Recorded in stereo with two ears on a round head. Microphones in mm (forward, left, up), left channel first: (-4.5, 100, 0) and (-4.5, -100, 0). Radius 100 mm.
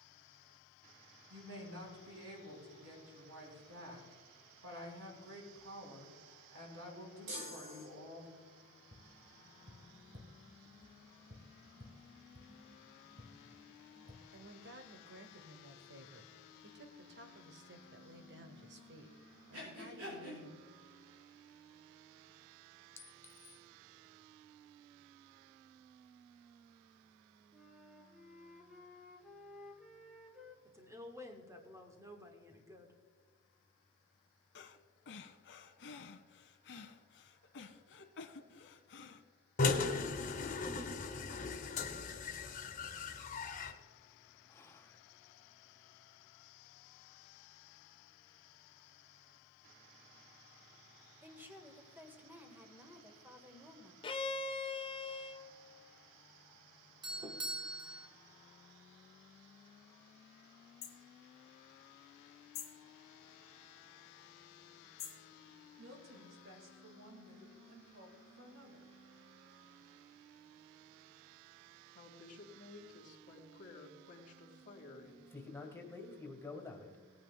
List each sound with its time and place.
1.3 s a woman speaking: 65° right (ahead or behind), 4 m
7.3 s a chime: 60° right (ahead or behind), 3.5 m
8.9 s tapping: 40° right (ahead or behind), 1.6 m
14.3 s a woman speaking: 50° right (ahead or behind), 1.5 m
19.5 s breathing: 70° right (ahead or behind), 6 m
23.0 s a clink: 10° left (ahead or behind), 0.7 m
27.5 s a flute: centre (ahead or behind), 1.3 m
30.6 s a woman speaking: 15° right (ahead or behind), 1.2 m
34.5 s breathing: 55° left (ahead or behind), 1.0 m
39.6 s a drill: 35° left (ahead or behind), 1.4 m
44.5 s whispering: 10° left (ahead or behind), 0.9 m
51.2 s a woman speaking: 10° right (ahead or behind), 1.4 m
54.0 s a violin: 25° left (ahead or behind), 0.7 m
57.0 s a doorbell: 20° right (ahead or behind), 1.2 m
60.8 s hammering: 45° left (ahead or behind), 2.5 m
65.8 s a woman speaking: 60° right (ahead or behind), 3 m
72.0 s a woman speaking: 35° left (ahead or behind), 3 m
75.2 s a man speaking: 10° left (ahead or behind), 1.9 m